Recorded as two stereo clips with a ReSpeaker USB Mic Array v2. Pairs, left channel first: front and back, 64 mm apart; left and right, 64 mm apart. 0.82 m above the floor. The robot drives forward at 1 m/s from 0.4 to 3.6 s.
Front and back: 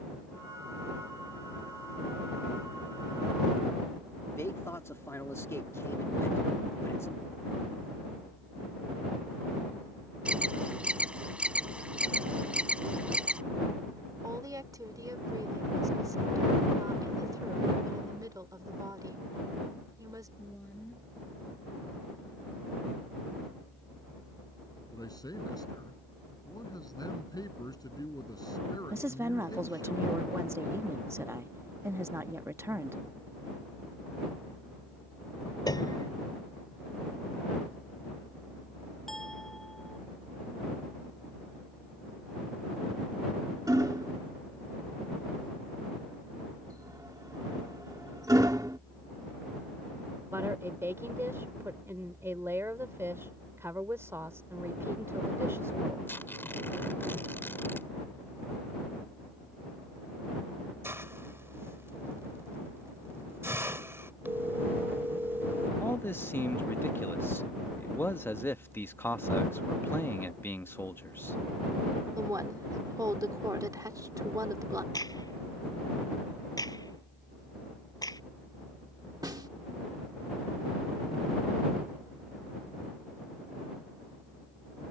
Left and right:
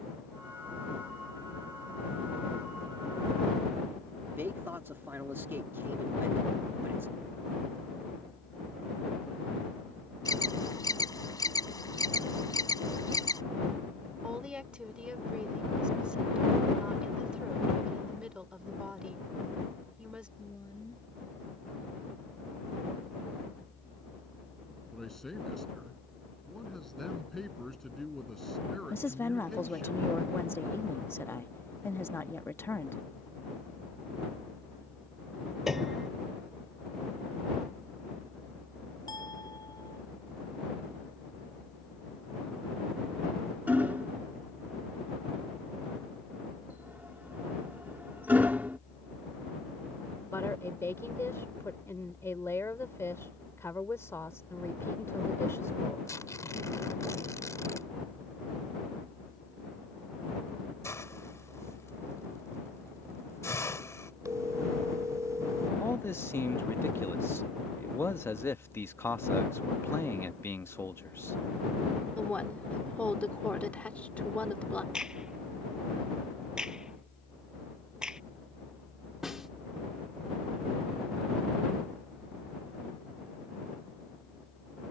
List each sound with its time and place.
4.3 s a man speaking: 40° right
10.2 s an alarm: 105° left
14.2 s a woman speaking: 165° right
20.4 s a woman speaking: 65° left
24.9 s a man speaking: 5° left
28.9 s a woman speaking: 135° left
35.7 s a piano: 10° right
39.1 s a clink: 85° left
43.7 s hammering: 155° right
50.3 s a woman speaking: 135° left
56.1 s tearing paper: 55° left
60.8 s a hiss: 130° left
64.2 s a phone ringing: 125° right
65.8 s a man speaking: 45° left
72.2 s a woman speaking: 155° left
74.9 s a crack: 15° right
79.2 s a snare drum: 175° right